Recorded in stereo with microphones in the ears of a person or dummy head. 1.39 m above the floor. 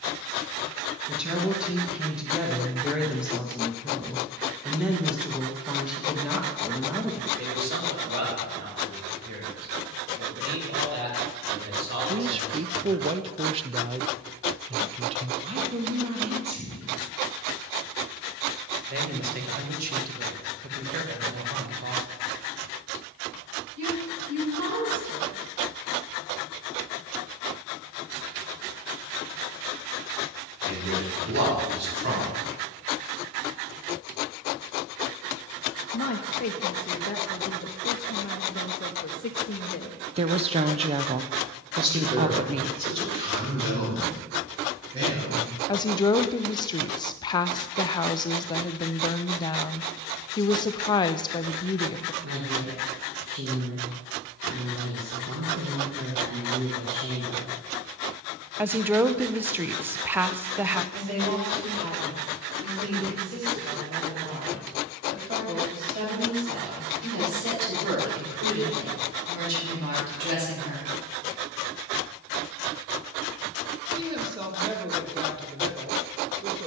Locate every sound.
1.1 s a woman speaking: 5° right (ahead or behind), 1.4 m
7.4 s a man speaking: 60° right (ahead or behind), 3.5 m
12.1 s a man speaking: 35° right (ahead or behind), 0.7 m
15.4 s a woman speaking: 35° right (ahead or behind), 2 m
18.9 s a man speaking: 55° right (ahead or behind), 1.6 m
23.8 s a woman speaking: 75° right (ahead or behind), 5 m
30.7 s a man speaking: 65° right (ahead or behind), 3.5 m
35.9 s a woman speaking: 45° left (ahead or behind), 0.8 m
40.2 s a woman speaking: 30° right (ahead or behind), 0.6 m
41.8 s a man speaking: 30° right (ahead or behind), 4 m
45.7 s a woman speaking: 25° left (ahead or behind), 0.5 m
52.2 s a woman speaking: 65° right (ahead or behind), 1.8 m
58.6 s a woman speaking: 10° right (ahead or behind), 0.6 m
60.9 s a woman speaking: 45° right (ahead or behind), 4 m
67.0 s a woman speaking: 75° right (ahead or behind), 6 m
73.9 s a woman speaking: 25° right (ahead or behind), 1.9 m